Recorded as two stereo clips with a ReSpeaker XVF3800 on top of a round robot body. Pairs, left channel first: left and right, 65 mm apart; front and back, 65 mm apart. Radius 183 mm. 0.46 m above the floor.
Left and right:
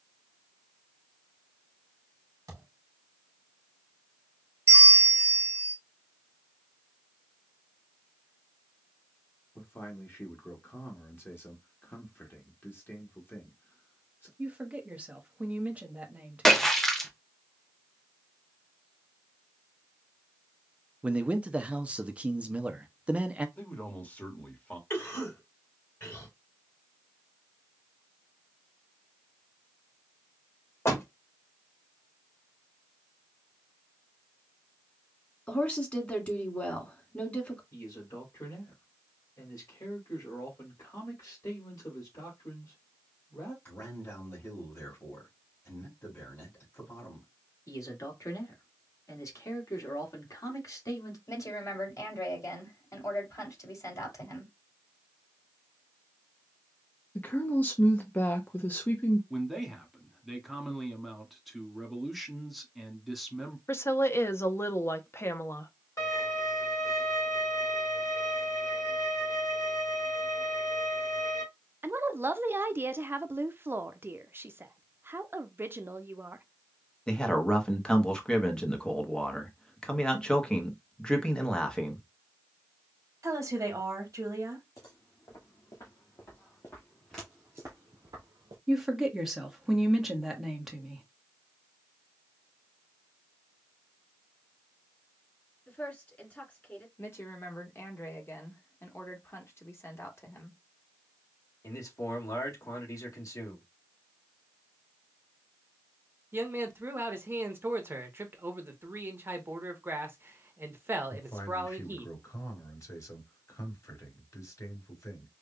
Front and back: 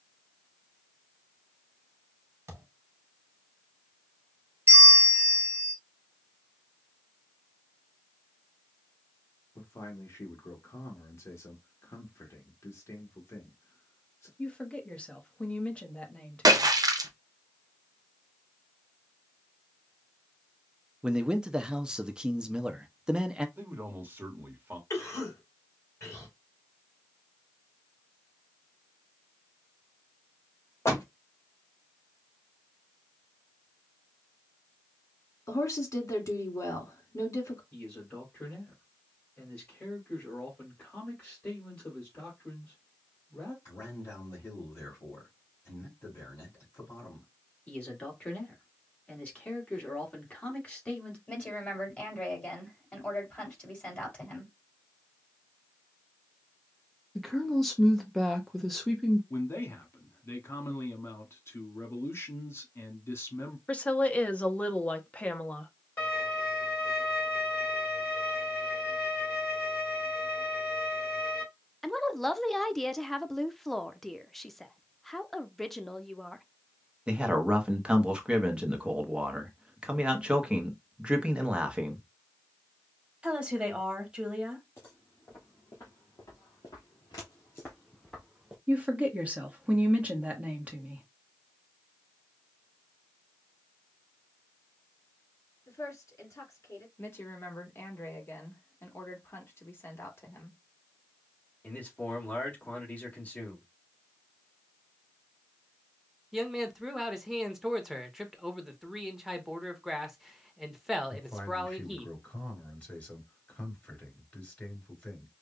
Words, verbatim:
But finally she would grow calmer and say some comforting, disdainful thing. So you forget yourself when you mention that name to me. When they went to the house of the king's miller, the man asked... They would almost certainly find... The horses did their duty well. No difficulty. He is a doctrinaire, and his characters are often comic statements of his doctrines. Rat ran down the hill, therefore, and met the baronet at the bottom. He is a doctrinaire, and his characters are often comic statements. Minty remembered Andre again, and ordered punch to be sent out to him. The colonel smoothed back with a sweeping... When they happen, they commonly amount to revolutions and dismember... Priscilla is a little like Pamela. And what a lovely idea to have a blue floor, dear, she said. How original you are. They had a rough and tumble scrimmage in the cold water, coming out choking, dripping and laughing. Tell us who they are, Julia. You forget yourself when you mention that name to me. The first, intoxicated... Mitzi remembered Andre again and ordered punch to be sent out to him. In this form, large quantities are consumed. The young man threw out his hands towards her, tripped over the three-inch-high border of grass, and fell in a sprawling heap. Finally she would grow calmer and say some comforting, disdainful thing.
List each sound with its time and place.
2.5 s a thud: 130° right, 0.8 m
4.7 s a bell: 130° right, 1.0 m
9.6 s a man speaking: 40° left, 1.2 m
14.4 s a woman speaking: 50° right, 1.2 m
16.4 s a splash: 175° left, 0.6 m
21.0 s a man speaking: 125° right, 0.7 m
23.6 s a man speaking: 145° left, 1.4 m
24.9 s a cough: 45° left, 3.5 m
30.9 s a door slam: 45° left, 1.9 m
35.5 s a woman speaking: 25° left, 2.0 m
37.7 s a man speaking: 60° left, 3 m
43.6 s a man speaking: 40° left, 2.5 m
47.7 s a man speaking: 70° left, 1.9 m
51.3 s a woman speaking: 70° left, 2.5 m
57.1 s a woman speaking: 90° left, 0.9 m
59.3 s a man speaking: straight ahead, 1.5 m
63.7 s a woman speaking: 60° left, 0.8 m
66.0 s a violin: 55° left, 3 m
71.8 s a woman speaking: 85° right, 0.7 m
77.1 s a man speaking: 140° left, 1.0 m
83.2 s a woman speaking: 110° right, 1.4 m
84.8 s footsteps: 60° left, 1.7 m; by 88.6 s 100° right, 0.8 m
88.7 s a woman speaking: 170° right, 1.2 m
95.7 s a woman speaking: 30° left, 2.5 m
97.0 s a woman speaking: 45° left, 1.5 m
101.6 s a man speaking: 65° left, 1.7 m
106.3 s a man speaking: 95° right, 1.1 m
111.1 s a man speaking: 65° left, 2.5 m